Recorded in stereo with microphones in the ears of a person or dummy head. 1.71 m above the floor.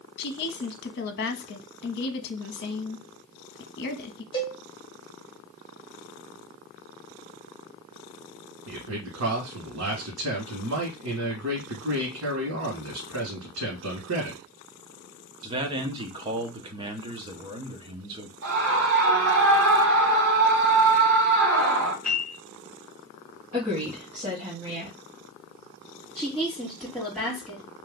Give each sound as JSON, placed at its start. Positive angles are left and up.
{"t": 0.2, "sound": "a woman speaking", "side_deg": 55, "distance_m": 1.1}
{"t": 4.3, "sound": "a cowbell", "side_deg": 20, "distance_m": 2.5}
{"t": 8.7, "sound": "a man speaking", "side_deg": -80, "distance_m": 1.6}
{"t": 15.4, "sound": "a man speaking", "side_deg": -25, "distance_m": 0.8}
{"t": 18.4, "sound": "a scream", "side_deg": -70, "distance_m": 1.7}
{"t": 22.1, "sound": "a piano", "side_deg": 0, "distance_m": 2.5}
{"t": 23.5, "sound": "a woman speaking", "side_deg": -20, "distance_m": 1.8}
{"t": 26.2, "sound": "a woman speaking", "side_deg": -10, "distance_m": 2.5}